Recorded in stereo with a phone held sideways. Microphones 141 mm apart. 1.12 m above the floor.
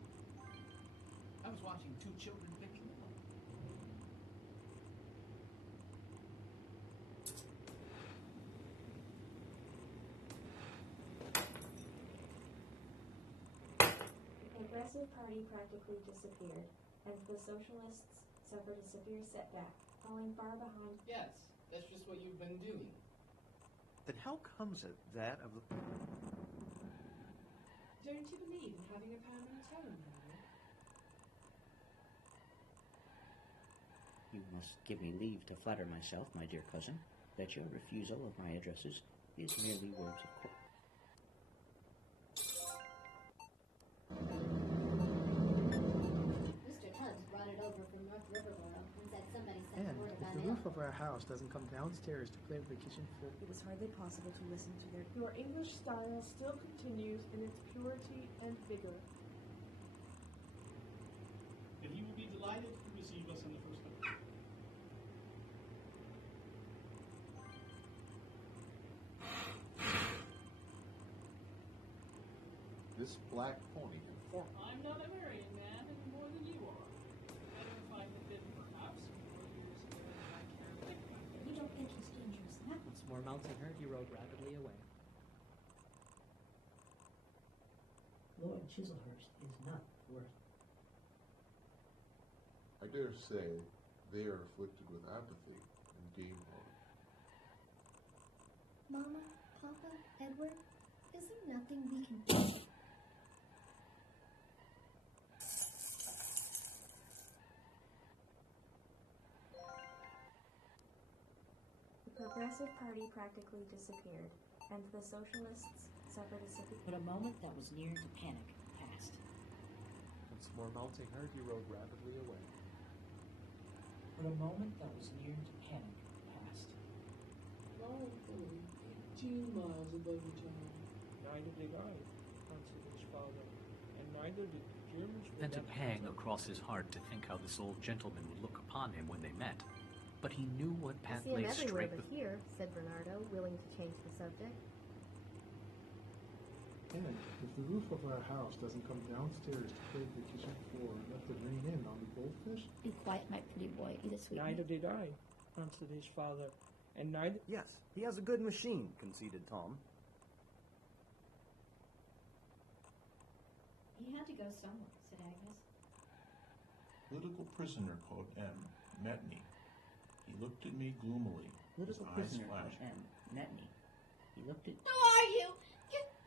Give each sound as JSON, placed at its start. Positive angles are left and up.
{"t": 1.4, "sound": "a man speaking", "side_deg": 55, "distance_m": 1.7}
{"t": 3.2, "sound": "a whoosh", "side_deg": -65, "distance_m": 3.5}
{"t": 7.3, "sound": "scissors", "side_deg": -45, "distance_m": 2.5}
{"t": 11.3, "sound": "breaking glass", "side_deg": 20, "distance_m": 1.3}
{"t": 14.4, "sound": "a woman speaking", "side_deg": -50, "distance_m": 2.0}
{"t": 21.1, "sound": "a man speaking", "side_deg": 60, "distance_m": 3.5}
{"t": 24.1, "sound": "a man speaking", "side_deg": 15, "distance_m": 0.5}
{"t": 25.7, "sound": "an explosion", "side_deg": 15, "distance_m": 0.7}
{"t": 28.0, "sound": "a woman speaking", "side_deg": -80, "distance_m": 2.0}
{"t": 34.3, "sound": "a man speaking", "side_deg": 85, "distance_m": 0.5}
{"t": 39.5, "sound": "cutlery clinking", "side_deg": 40, "distance_m": 1.4}
{"t": 44.1, "sound": "a sliding door", "side_deg": -35, "distance_m": 1.4}
{"t": 46.6, "sound": "a woman speaking", "side_deg": 75, "distance_m": 3.0}
{"t": 49.8, "sound": "a man speaking", "side_deg": 0, "distance_m": 0.9}
{"t": 53.4, "sound": "a woman speaking", "side_deg": -20, "distance_m": 0.6}
{"t": 55.1, "sound": "a woman speaking", "side_deg": 40, "distance_m": 1.5}
{"t": 61.8, "sound": "a man speaking", "side_deg": -60, "distance_m": 2.5}
{"t": 64.0, "sound": "a bird", "side_deg": 0, "distance_m": 1.3}
{"t": 69.2, "sound": "breathing", "side_deg": -15, "distance_m": 0.8}
{"t": 73.0, "sound": "a man speaking", "side_deg": -35, "distance_m": 1.3}
{"t": 74.5, "sound": "a woman speaking", "side_deg": -70, "distance_m": 3.0}
{"t": 81.3, "sound": "a woman speaking", "side_deg": 50, "distance_m": 3.0}
{"t": 82.8, "sound": "a man speaking", "side_deg": 5, "distance_m": 0.9}
{"t": 88.4, "sound": "a man speaking", "side_deg": 65, "distance_m": 1.9}
{"t": 92.8, "sound": "a man speaking", "side_deg": -40, "distance_m": 1.5}
{"t": 98.9, "sound": "a woman speaking", "side_deg": -65, "distance_m": 1.3}
{"t": 102.3, "sound": "a door slam", "side_deg": 45, "distance_m": 0.5}
{"t": 105.4, "sound": "a rattle", "side_deg": 20, "distance_m": 1.0}
{"t": 112.1, "sound": "a woman speaking", "side_deg": -20, "distance_m": 1.7}
{"t": 116.9, "sound": "a man speaking", "side_deg": 60, "distance_m": 1.0}
{"t": 120.3, "sound": "a man speaking", "side_deg": -30, "distance_m": 0.8}
{"t": 124.2, "sound": "a man speaking", "side_deg": -45, "distance_m": 2.0}
{"t": 127.8, "sound": "a woman speaking", "side_deg": -65, "distance_m": 4.0}
{"t": 131.2, "sound": "a woman speaking", "side_deg": -60, "distance_m": 0.7}
{"t": 135.4, "sound": "a man speaking", "side_deg": 5, "distance_m": 0.6}
{"t": 141.1, "sound": "a woman speaking", "side_deg": -15, "distance_m": 0.6}
{"t": 146.9, "sound": "a man speaking", "side_deg": -55, "distance_m": 1.3}
{"t": 152.8, "sound": "a woman speaking", "side_deg": 60, "distance_m": 0.7}
{"t": 154.3, "sound": "a woman speaking", "side_deg": -65, "distance_m": 0.6}
{"t": 157.5, "sound": "a man speaking", "side_deg": -20, "distance_m": 0.5}
{"t": 164.0, "sound": "a woman speaking", "side_deg": 65, "distance_m": 3.5}
{"t": 167.1, "sound": "a man speaking", "side_deg": -55, "distance_m": 1.5}
{"t": 171.8, "sound": "a man speaking", "side_deg": -75, "distance_m": 0.8}
{"t": 174.9, "sound": "a shout", "side_deg": 60, "distance_m": 1.1}